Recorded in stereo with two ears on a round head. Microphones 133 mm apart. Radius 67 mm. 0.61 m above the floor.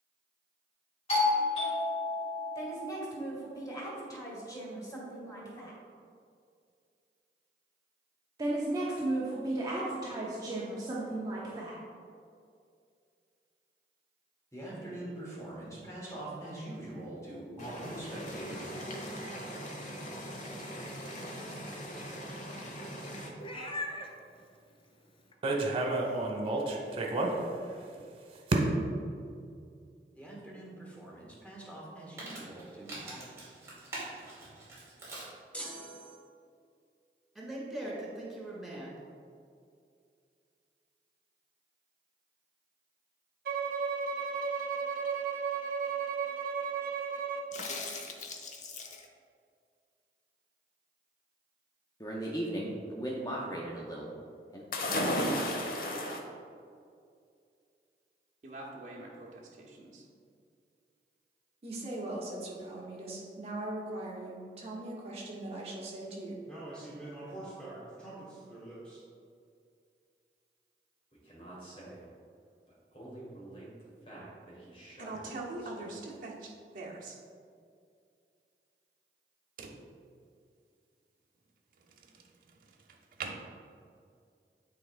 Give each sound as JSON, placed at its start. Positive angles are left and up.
{"t": 1.1, "sound": "a doorbell", "side_deg": 45, "distance_m": 2.5}
{"t": 2.5, "sound": "a woman speaking", "side_deg": 25, "distance_m": 2.0}
{"t": 8.4, "sound": "a woman speaking", "side_deg": -25, "distance_m": 0.9}
{"t": 14.5, "sound": "a man speaking", "side_deg": 20, "distance_m": 2.0}
{"t": 17.6, "sound": "boiling", "side_deg": 55, "distance_m": 1.0}
{"t": 23.4, "sound": "a cat meowing", "side_deg": 35, "distance_m": 0.7}
{"t": 25.4, "sound": "hammering", "side_deg": -35, "distance_m": 0.9}
{"t": 30.1, "sound": "a man speaking", "side_deg": 10, "distance_m": 1.7}
{"t": 32.2, "sound": "crumpling", "side_deg": -20, "distance_m": 2.5}
{"t": 35.5, "sound": "a chime", "side_deg": 10, "distance_m": 0.9}
{"t": 37.4, "sound": "a man speaking", "side_deg": 0, "distance_m": 1.9}
{"t": 43.5, "sound": "a violin", "side_deg": -60, "distance_m": 0.6}
{"t": 47.5, "sound": "a crack", "side_deg": 50, "distance_m": 0.7}
{"t": 52.0, "sound": "a man speaking", "side_deg": 25, "distance_m": 0.7}
{"t": 54.7, "sound": "a splash", "side_deg": 65, "distance_m": 0.7}
{"t": 58.4, "sound": "a man speaking", "side_deg": -50, "distance_m": 0.9}
{"t": 61.6, "sound": "a woman speaking", "side_deg": -40, "distance_m": 1.5}
{"t": 66.5, "sound": "a man speaking", "side_deg": 5, "distance_m": 1.2}
{"t": 71.1, "sound": "a man speaking", "side_deg": 35, "distance_m": 2.5}
{"t": 75.0, "sound": "a woman speaking", "side_deg": -55, "distance_m": 1.1}
{"t": 79.6, "sound": "a drawer", "side_deg": -65, "distance_m": 0.8}